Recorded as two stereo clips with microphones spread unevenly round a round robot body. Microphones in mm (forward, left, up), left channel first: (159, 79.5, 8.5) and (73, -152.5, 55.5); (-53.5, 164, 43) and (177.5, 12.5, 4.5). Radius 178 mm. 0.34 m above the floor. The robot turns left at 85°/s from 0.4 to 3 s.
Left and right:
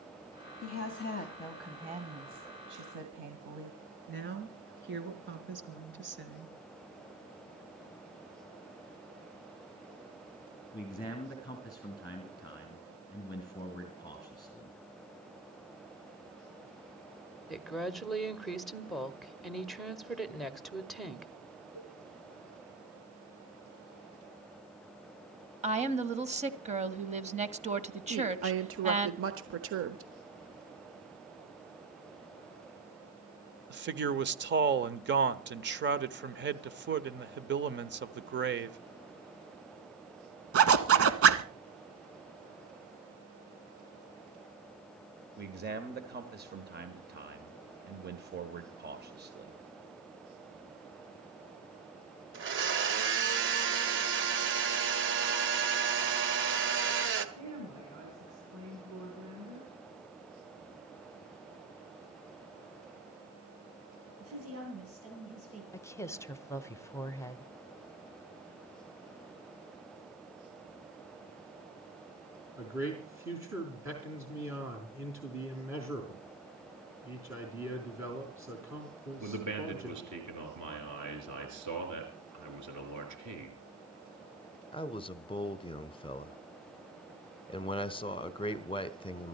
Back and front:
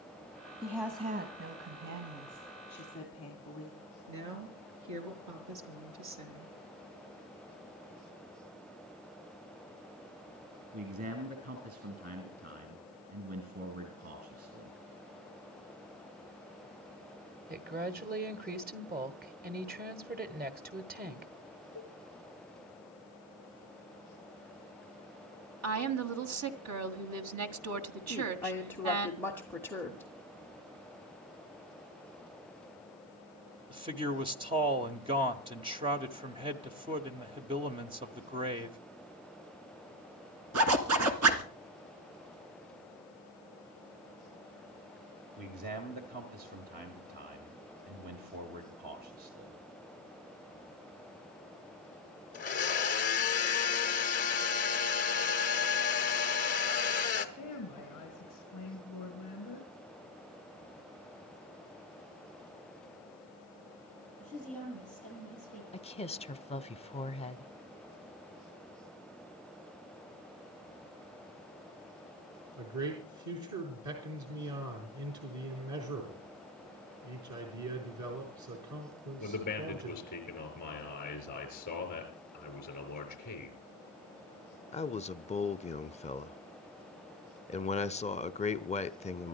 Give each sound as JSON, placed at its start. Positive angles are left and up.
{"t": 0.6, "sound": "a woman speaking", "azimuth_deg": 70, "distance_m": 2.0}
{"t": 4.1, "sound": "a woman speaking", "azimuth_deg": -65, "distance_m": 4.0}
{"t": 10.7, "sound": "a man speaking", "azimuth_deg": 0, "distance_m": 3.5}
{"t": 17.5, "sound": "a woman speaking", "azimuth_deg": -10, "distance_m": 1.7}
{"t": 21.8, "sound": "a cowbell", "azimuth_deg": -150, "distance_m": 4.0}
{"t": 25.6, "sound": "a woman speaking", "azimuth_deg": -45, "distance_m": 1.9}
{"t": 28.1, "sound": "a woman speaking", "azimuth_deg": -125, "distance_m": 1.1}
{"t": 33.7, "sound": "a man speaking", "azimuth_deg": -80, "distance_m": 1.2}
{"t": 40.5, "sound": "a zipper", "azimuth_deg": -80, "distance_m": 1.8}
{"t": 45.4, "sound": "a man speaking", "azimuth_deg": -65, "distance_m": 2.0}
{"t": 52.3, "sound": "a blender", "azimuth_deg": -150, "distance_m": 1.7}
{"t": 57.4, "sound": "a woman speaking", "azimuth_deg": -165, "distance_m": 3.5}
{"t": 64.2, "sound": "a woman speaking", "azimuth_deg": -85, "distance_m": 9.0}
{"t": 65.7, "sound": "a woman speaking", "azimuth_deg": 90, "distance_m": 1.0}
{"t": 72.6, "sound": "a man speaking", "azimuth_deg": -30, "distance_m": 4.5}
{"t": 79.2, "sound": "a man speaking", "azimuth_deg": -145, "distance_m": 5.0}
{"t": 84.7, "sound": "a man speaking", "azimuth_deg": 85, "distance_m": 1.0}